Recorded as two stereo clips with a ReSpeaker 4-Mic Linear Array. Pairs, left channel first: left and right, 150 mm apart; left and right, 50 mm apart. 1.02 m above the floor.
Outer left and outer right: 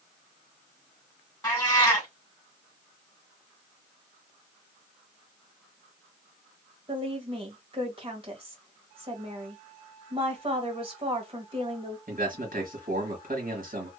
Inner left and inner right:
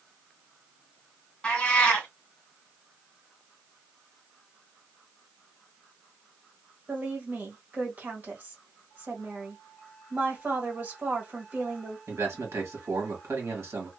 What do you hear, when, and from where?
1.4 s a cat meowing: 20° left (ahead or behind), 1.3 m
6.9 s a woman speaking: 35° right (ahead or behind), 1.4 m
12.1 s a man speaking: 70° right (ahead or behind), 1.5 m